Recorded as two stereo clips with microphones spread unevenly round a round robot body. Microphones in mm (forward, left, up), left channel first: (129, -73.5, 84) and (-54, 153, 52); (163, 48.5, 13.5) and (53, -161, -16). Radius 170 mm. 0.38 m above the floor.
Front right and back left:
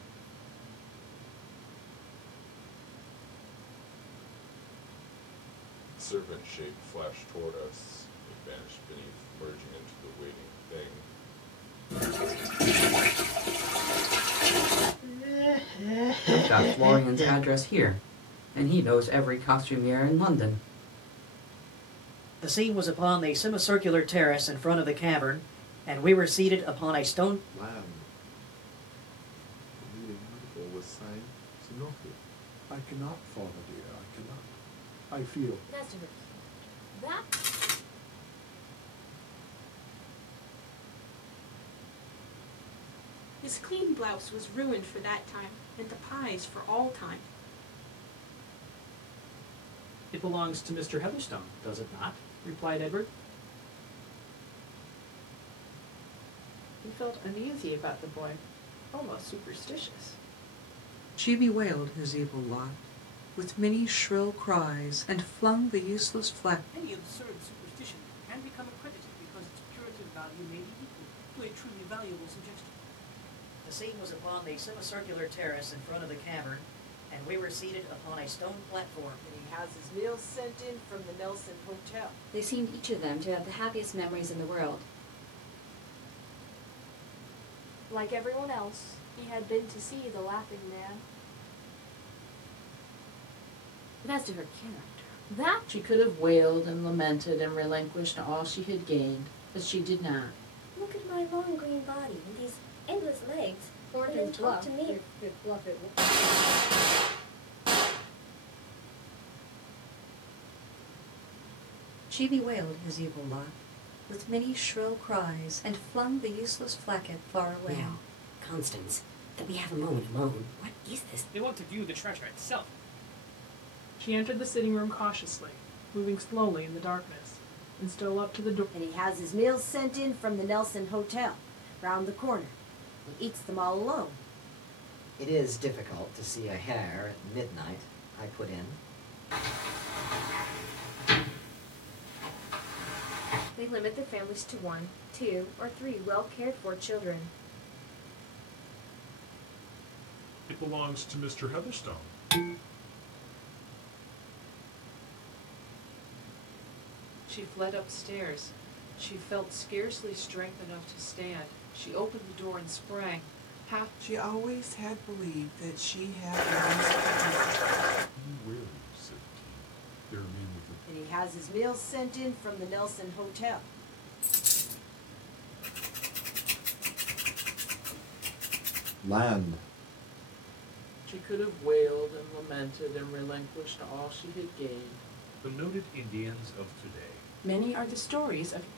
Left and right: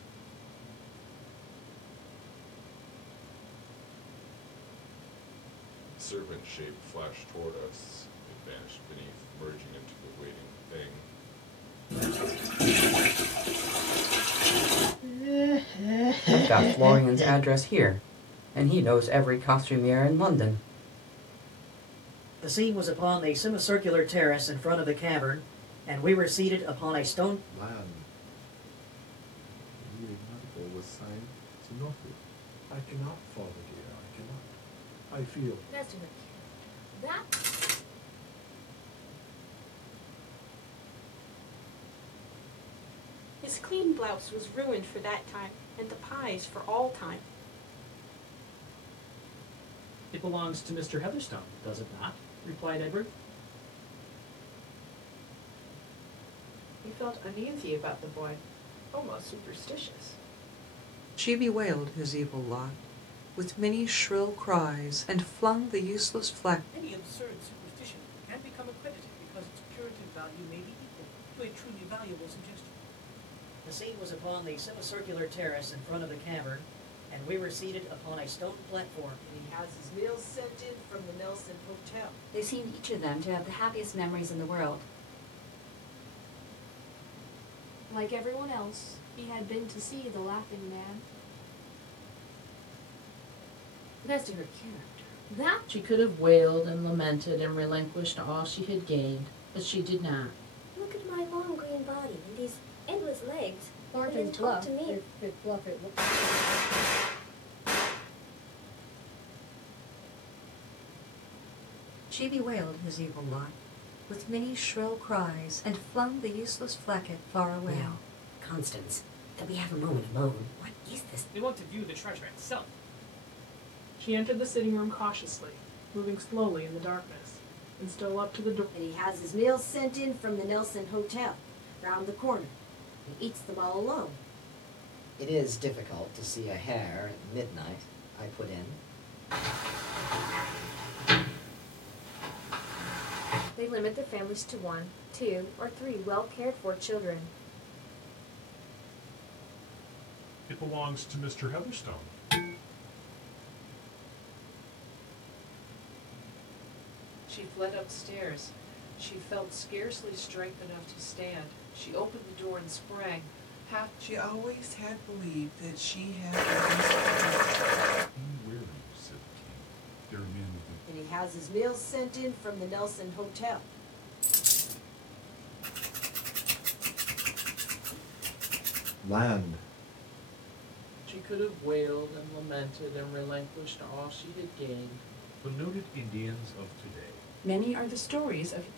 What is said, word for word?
Serpent shape flashed toward us. It vanished beneath, merging into the waiting thing. I've got Florian's address here, and he knows every costumier in London. The scene was upon the semicircular terrace in front of the cavern, and we were seated upon a stone... Land. The leading article was signed Sanofi. I cannot, Father dear, I cannot. I feel... That's right. That... His clean blouse was ruined for that time, and the pies for all time. It belongs to Mister Heatherstone, does it not? Replied Edward. He felt uneasy about the boy, almost superstitious. She bewailed his evil lot, with many shrill cries, and flung the useless flax. Any absurd superstition can become accredited because its curative value may be equal to a truly valuable suggestion. The scene was upon the semicircular terrace in front of the cavern, and we were seated upon a stone platform. And he has his meals sent in from the Nelson Hotel. They seemed each of them to have the happiest memories in the world. Like everyone else, he had been to see the Laughing Man. But as to her character, that she could have wailed and lamented and relinquished all she had gained, but she did not. Look at my long green body and these endless legs. And then talk to me. If, if bluff it will. She bewailed his evil lot, with many shrill cries, and flung the useless flacket far away. Now, Constance, that we have a moment alone. What is this? We want to view the treasure itself. She entered the sitting room cautiously, moving slowly in the darkness, and stole up to the door. And he has his meals sent in from the Nelson Hotel, round the corner. He eats them all alone. It is difficult to see a hare at midnight, I put in. They limit their families to one, two, or three well-cared-for children. It belongs to Mister Heatherstone. She fled upstairs. She felt scarcely strength enough to stand. She opened the door and sprang. Half she always had believed that she had a Where, said the king. There are men with him. And he has his meals sent in from the Nelson Hotel. Land. She could have wailed and lamented and relinquished all she had gained. The noted Indians of today. Many are the stories of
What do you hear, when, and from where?
6.0 s a man speaking: 10° left, 1.7 m
11.9 s a toilet flushing: 5° left, 1.7 m
15.0 s laughter: 5° right, 1.8 m
16.3 s a man speaking: 20° right, 1.5 m
22.4 s a man speaking: 160° right, 0.8 m
27.5 s a man speaking: 50° left, 1.6 m
32.7 s a man speaking: 115° left, 0.8 m
35.7 s a woman speaking: 25° left, 1.5 m
37.3 s a crack: 90° right, 1.0 m
43.4 s a woman speaking: 25° right, 1.2 m
50.1 s a man speaking: 165° right, 1.0 m
56.8 s a woman speaking: 125° right, 1.1 m
61.2 s a woman speaking: 40° right, 0.8 m
66.7 s a man speaking: 30° left, 1.9 m
73.7 s a man speaking: 100° right, 1.1 m
79.2 s a woman speaking: 65° left, 1.3 m
82.3 s a woman speaking: 75° left, 1.1 m
87.9 s a woman speaking: 5° left, 1.5 m
94.0 s a woman speaking: 70° left, 0.9 m
95.7 s a woman speaking: 165° right, 1.3 m
100.8 s a woman speaking: 15° right, 1.7 m
103.9 s a woman speaking: 5° left, 1.7 m
106.0 s a gunshot: 155° left, 0.5 m
112.1 s a woman speaking: 85° left, 1.2 m
117.7 s a woman speaking: 90° left, 1.0 m
121.3 s a man speaking: 120° left, 0.9 m
124.0 s a woman speaking: 120° right, 0.8 m
128.7 s a woman speaking: 65° left, 0.8 m
135.2 s a man speaking: 10° right, 1.6 m
139.3 s a sliding door: 50° right, 1.1 m
143.6 s a woman speaking: 15° right, 1.2 m
150.5 s a man speaking: 140° left, 1.4 m
152.3 s dishes clattering: 135° left, 1.1 m
157.3 s a woman speaking: 105° left, 1.1 m
164.0 s a woman speaking: 35° left, 1.7 m
166.3 s boiling: 35° right, 2.0 m
168.2 s a man speaking: 25° left, 2 m
170.9 s a woman speaking: 10° right, 1.1 m
174.2 s a dropped coin: 5° left, 1.2 m
175.6 s scissors: 120° right, 0.8 m
179.0 s a man speaking: 135° left, 0.8 m
181.1 s a woman speaking: 140° right, 1.1 m
185.4 s a man speaking: 155° left, 1.0 m
187.4 s a woman speaking: 25° left, 1.3 m